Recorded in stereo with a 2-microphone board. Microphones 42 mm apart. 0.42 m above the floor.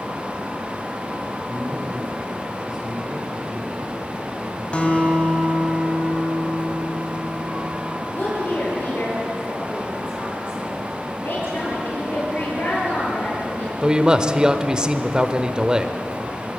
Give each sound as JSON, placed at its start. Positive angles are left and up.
{"t": 1.4, "sound": "a man speaking", "side_deg": -25, "distance_m": 6.5}
{"t": 4.7, "sound": "a guitar", "side_deg": 25, "distance_m": 2.5}
{"t": 8.1, "sound": "a woman speaking", "side_deg": 50, "distance_m": 9.0}
{"t": 13.8, "sound": "a man speaking", "side_deg": -20, "distance_m": 1.1}